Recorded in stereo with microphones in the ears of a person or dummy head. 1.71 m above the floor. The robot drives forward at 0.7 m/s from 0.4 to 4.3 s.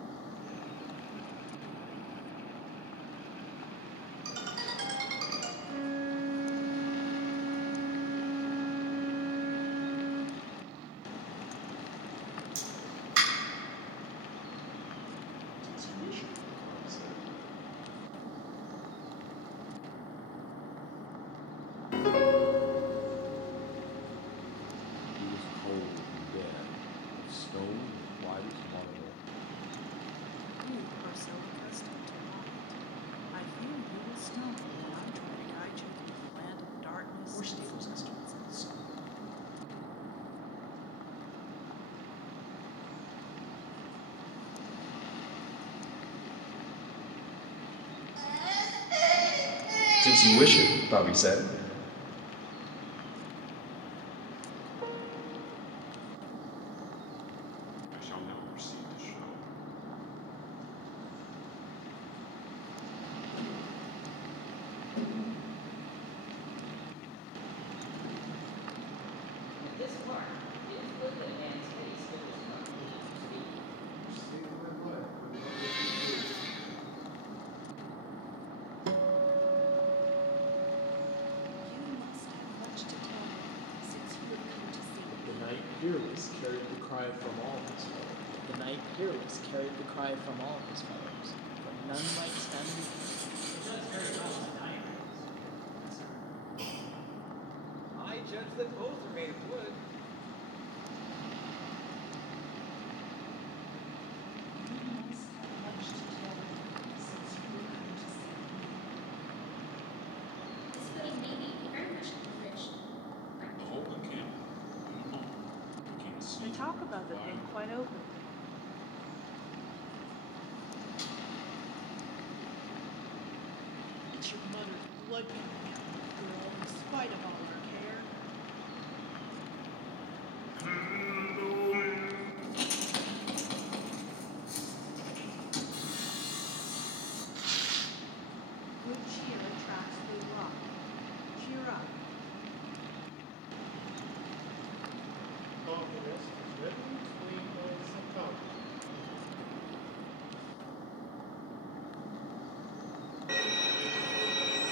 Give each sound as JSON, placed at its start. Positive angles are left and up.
{"t": 4.2, "sound": "a ringtone", "side_deg": -70, "distance_m": 1.8}
{"t": 5.6, "sound": "a flute", "side_deg": -45, "distance_m": 0.9}
{"t": 12.6, "sound": "a pop", "side_deg": -70, "distance_m": 4.0}
{"t": 15.6, "sound": "a man speaking", "side_deg": -55, "distance_m": 4.5}
{"t": 21.9, "sound": "a piano", "side_deg": 45, "distance_m": 0.5}
{"t": 25.2, "sound": "a man speaking", "side_deg": 65, "distance_m": 0.5}
{"t": 30.6, "sound": "a woman speaking", "side_deg": 65, "distance_m": 0.7}
{"t": 37.3, "sound": "a man speaking", "side_deg": 80, "distance_m": 1.2}
{"t": 48.2, "sound": "a baby crying", "side_deg": -40, "distance_m": 1.2}
{"t": 50.0, "sound": "a man speaking", "side_deg": 5, "distance_m": 1.9}
{"t": 54.8, "sound": "a piano", "side_deg": -20, "distance_m": 0.8}
{"t": 57.9, "sound": "a man speaking", "side_deg": 60, "distance_m": 1.1}
{"t": 63.3, "sound": "tapping", "side_deg": 80, "distance_m": 3.0}
{"t": 69.6, "sound": "a man speaking", "side_deg": 40, "distance_m": 2.0}
{"t": 73.9, "sound": "a man speaking", "side_deg": -50, "distance_m": 5.0}
{"t": 75.3, "sound": "a blender", "side_deg": 5, "distance_m": 1.7}
{"t": 78.9, "sound": "a guitar", "side_deg": -75, "distance_m": 0.7}
{"t": 81.6, "sound": "a woman speaking", "side_deg": -65, "distance_m": 1.0}
{"t": 85.1, "sound": "a man speaking", "side_deg": 30, "distance_m": 1.0}
{"t": 88.3, "sound": "a man speaking", "side_deg": -30, "distance_m": 0.7}
{"t": 91.9, "sound": "writing", "side_deg": -70, "distance_m": 3.5}
{"t": 93.5, "sound": "a man speaking", "side_deg": -10, "distance_m": 5.0}
{"t": 96.6, "sound": "a clunk", "side_deg": -35, "distance_m": 1.4}
{"t": 98.0, "sound": "a man speaking", "side_deg": -15, "distance_m": 2.0}
{"t": 104.5, "sound": "a woman speaking", "side_deg": 5, "distance_m": 2.5}
{"t": 110.7, "sound": "a woman speaking", "side_deg": 65, "distance_m": 4.5}
{"t": 113.6, "sound": "a man speaking", "side_deg": 30, "distance_m": 2.5}
{"t": 116.4, "sound": "a woman speaking", "side_deg": 5, "distance_m": 0.6}
{"t": 121.0, "sound": "a snare drum", "side_deg": 60, "distance_m": 1.6}
{"t": 124.1, "sound": "a woman speaking", "side_deg": -55, "distance_m": 1.0}
{"t": 130.6, "sound": "singing", "side_deg": 85, "distance_m": 1.4}
{"t": 132.4, "sound": "writing", "side_deg": 65, "distance_m": 3.5}
{"t": 135.7, "sound": "sawing", "side_deg": 45, "distance_m": 0.8}
{"t": 137.3, "sound": "tearing paper", "side_deg": -65, "distance_m": 0.6}
{"t": 138.8, "sound": "a woman speaking", "side_deg": 75, "distance_m": 0.6}
{"t": 145.6, "sound": "a man speaking", "side_deg": -45, "distance_m": 1.1}
{"t": 153.3, "sound": "a violin", "side_deg": -10, "distance_m": 0.8}